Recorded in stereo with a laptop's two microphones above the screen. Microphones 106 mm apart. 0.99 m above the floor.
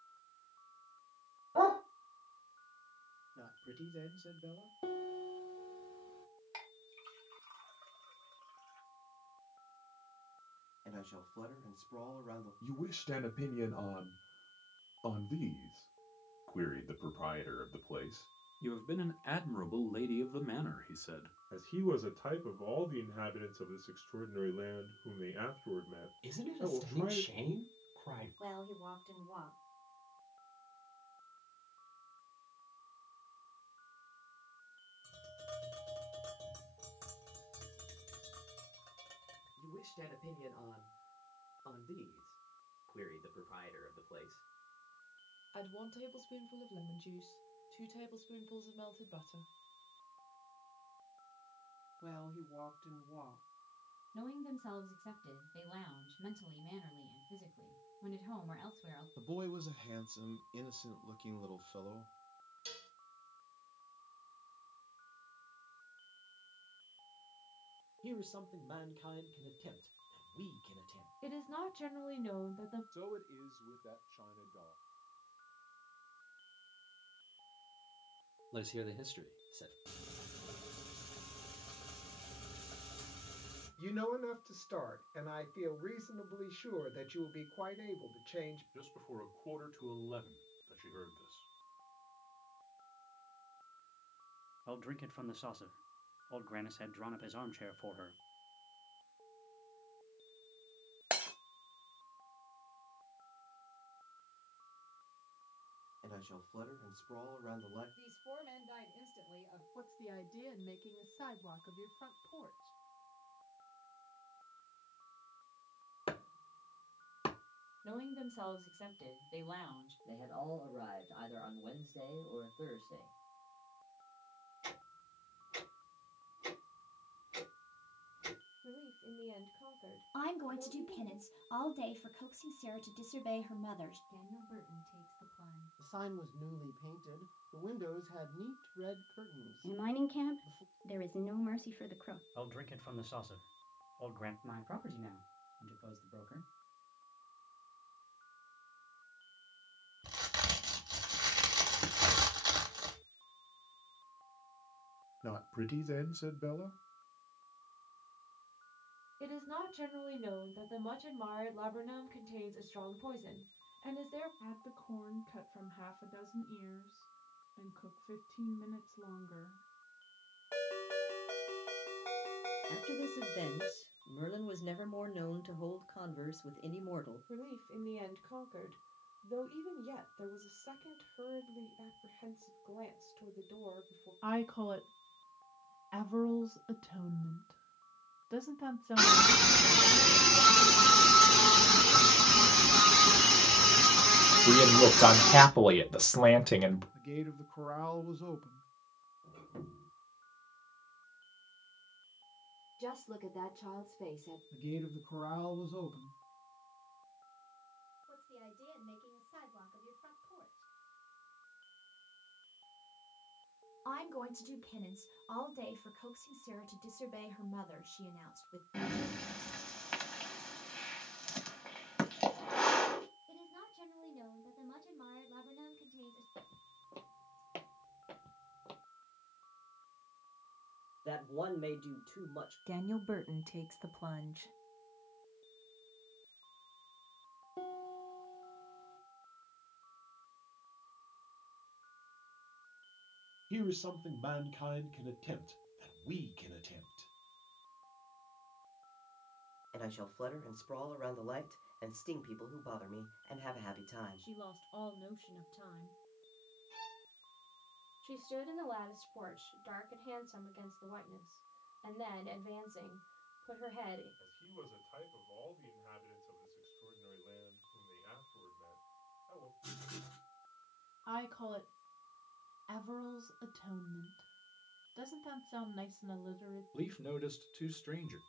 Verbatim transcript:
Not pretty then, said Bella. And I shall flutter and sprawl around the... You wished an opinion on... on these? Queried the proprietor of the place. You have been an admirable lady of the manor, he said. As he was a type of all the inhabitants of this extraordinary land whom they afterward met. Isn't it a stunning shame? Cried. Well, he walked and walked. You wished an opinion on... on these? Queried the proprietor of the place. Add one tablespoonful of lemon juice, two tablespoonfuls of melted butter. Well, he walked and walked. Knowing themselves accepted, they lounged, mentally, mannerly, and physically, when at home or elsewhere. The boy was a handsome, innocent-looking little fellow. Here is something mankind can attempt, that we can attempt. It is not generally known that the... So it is with that china doll. Let us hear the history, said... You know enough to start, and I feel reasonably sure that you will be quite able to change... Just before a quarter to eleven that she heard this. I'll drink it from the saucer. Old Grannis had drawn up his armchair for her. And I shall flutter and sprawl around the lake. These four men died instantly of... What's the idea in making a sidewalk of your front porch? Knowing themselves accepted, they lounged. They had all arrived either on Wednesday or Thursday. Relief in the end conquered. I'm going to do penance all day for coaxing Sarah to disobey her mother. Daniel Burton takes the plunge. The sign was newly painted. The windows had neat red curtains. In a mining camp, there is no mercy for the crook. I'll drink it from the saucer. I'll grant my property now, interposed the broker. Not pretty then, said Bella. It is not generally known that the much-admired laburnum contains a strong poison, and is there... Add the corn cut from half a dozen ears, and cook fifteen minutes longer. After this event, Merlin was never more known to hold converse with any mortal. Relief in the end conquered, though even yet there was a second hurriedly apprehensive glance toward the door before... I call it Averil's Atonement. Doesn't that sound like... Brian looked unhappily at the slanting and... The gate of the corral was open. Just look at that child's face. Ed. The gate of the corral was open. What's the idea in making a sidewalk of your front porch? I'm going to do penance all day for coaxing Sarah to disobey her mother, she announced with... It is not generally known that the much-admired laburnum contains a... That one may do too much. Daniel Burton takes the plunge. Here is something mankind can attempt, that we can attempt. And I shall flutter and sprawl around the light, and sting people who bother me, and have a happy time. She lost all notion of time. She stood in the latticed porch, dark and handsome against the whiteness, and then, advancing, put her head... As he was a type of all the inhabitants of this extraordinary land whom they afterward met, I will... I call it Averil's Atonement. Doesn't that sound nice and alliterative? Leaf noticed two strangers.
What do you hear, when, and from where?
1.6 s a dog barking: 65° right (ahead or behind), 1.8 m
3.4 s a man speaking: 45° right (ahead or behind), 1.5 m
4.8 s a piano: 50° left (ahead or behind), 0.9 m
6.5 s a clink: 35° right (ahead or behind), 1.0 m
10.8 s a man speaking: 20° right (ahead or behind), 1.6 m
12.6 s a man speaking: 30° left (ahead or behind), 0.5 m
18.6 s a man speaking: 20° left (ahead or behind), 0.7 m
21.5 s a man speaking: 30° right (ahead or behind), 0.6 m
26.2 s a woman speaking: 75° right (ahead or behind), 1.2 m
28.4 s a woman speaking: 25° right (ahead or behind), 1.8 m
35.0 s tapping: 35° right (ahead or behind), 1.8 m
39.6 s a man speaking: 30° left (ahead or behind), 0.8 m
45.5 s a woman speaking: 65° left (ahead or behind), 0.8 m
52.0 s a woman speaking: 15° right (ahead or behind), 1.4 m
54.1 s a woman speaking: 5° right (ahead or behind), 1.2 m
59.2 s a man speaking: 55° right (ahead or behind), 0.6 m
62.6 s dishes clattering: 60° right (ahead or behind), 0.7 m
68.0 s a man speaking: 55° right (ahead or behind), 0.8 m
71.2 s a woman speaking: 10° left (ahead or behind), 0.5 m
72.9 s a man speaking: 30° right (ahead or behind), 0.6 m
78.5 s a man speaking: 55° right (ahead or behind), 0.6 m
79.8 s frying: 65° right (ahead or behind), 1.7 m
83.8 s a woman speaking: centre (ahead or behind), 0.9 m
88.7 s a man speaking: 10° right (ahead or behind), 1.0 m
94.7 s a man speaking: 5° right (ahead or behind), 0.6 m
101.1 s breaking glass: 15° right (ahead or behind), 0.5 m
106.0 s a man speaking: 45° right (ahead or behind), 1.0 m
108.0 s a woman speaking: 75° right (ahead or behind), 1.2 m
109.8 s a woman speaking: 45° left (ahead or behind), 0.9 m
116.1 s chopping: 60° left (ahead or behind), 0.8 m
117.8 s a woman speaking: 35° right (ahead or behind), 1.9 m
120.0 s a man speaking: 65° right (ahead or behind), 1.3 m
124.6 s ticking: 40° right (ahead or behind), 1.6 m
128.6 s a woman speaking: 45° right (ahead or behind), 1.1 m
130.1 s a woman speaking: 70° left (ahead or behind), 0.7 m
134.1 s a woman speaking: 20° right (ahead or behind), 1.4 m
135.8 s a man speaking: 40° right (ahead or behind), 0.6 m
139.6 s a woman speaking: 15° left (ahead or behind), 0.7 m
142.3 s a man speaking: 5° left (ahead or behind), 1.1 m
144.4 s a man speaking: 30° right (ahead or behind), 1.0 m
150.0 s a crack: 40° right (ahead or behind), 0.9 m
155.2 s a man speaking: 25° left (ahead or behind), 0.5 m
159.2 s a woman speaking: 25° right (ahead or behind), 1.5 m
164.4 s a woman speaking: 30° left (ahead or behind), 0.6 m
170.5 s a ringtone: 20° left (ahead or behind), 0.9 m
172.7 s a woman speaking: 75° left (ahead or behind), 0.7 m
177.3 s a woman speaking: 70° right (ahead or behind), 1.3 m
184.2 s a woman speaking: 10° right (ahead or behind), 0.5 m
189.0 s a scream: 5° left (ahead or behind), 1.3 m
194.5 s a man speaking: 5° left (ahead or behind), 0.6 m
196.9 s a man speaking: 5° right (ahead or behind), 0.5 m
199.2 s a squeak: 50° right (ahead or behind), 0.9 m
202.8 s a woman speaking: 5° left (ahead or behind), 0.8 m
204.5 s a man speaking: 55° left (ahead or behind), 1.4 m
208.1 s a woman speaking: 65° right (ahead or behind), 1.8 m
213.8 s a woman speaking: 25° left (ahead or behind), 1.0 m
218.7 s breathing: 5° left (ahead or behind), 1.4 m
223.3 s a woman speaking: 40° right (ahead or behind), 1.3 m
226.3 s footsteps: 35° right (ahead or behind), 1.3 m; by 228.8 s centre (ahead or behind), 1.4 m
231.1 s a man speaking: 50° right (ahead or behind), 1.5 m
232.7 s a woman speaking: 25° right (ahead or behind), 0.6 m
237.6 s a piano: 50° left (ahead or behind), 0.6 m
243.5 s a man speaking: 75° right (ahead or behind), 0.7 m
249.7 s a man speaking: 10° left (ahead or behind), 1.2 m
254.2 s a woman speaking: 50° left (ahead or behind), 0.6 m
256.7 s a violin: 60° right (ahead or behind), 1.6 m
258.0 s a woman speaking: 55° right (ahead or behind), 1.6 m
264.2 s a man speaking: 30° right (ahead or behind), 1.9 m
269.6 s writing: 60° right (ahead or behind), 1.8 m
271.1 s a woman speaking: 45° right (ahead or behind), 0.7 m
276.7 s a man speaking: 5° left (ahead or behind), 0.9 m